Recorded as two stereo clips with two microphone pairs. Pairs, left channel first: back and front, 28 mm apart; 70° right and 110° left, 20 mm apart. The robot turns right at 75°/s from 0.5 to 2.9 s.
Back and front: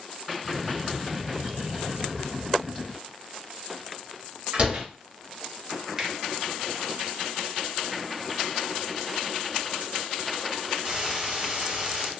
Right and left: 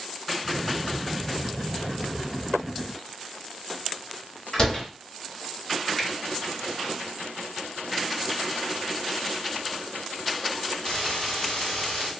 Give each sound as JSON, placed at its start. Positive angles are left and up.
{"t": 4.5, "sound": "a door slam", "azimuth_deg": -30, "distance_m": 1.2}
{"t": 6.0, "sound": "a finger snap", "azimuth_deg": -35, "distance_m": 1.1}
{"t": 10.8, "sound": "a hiss", "azimuth_deg": -45, "distance_m": 2.0}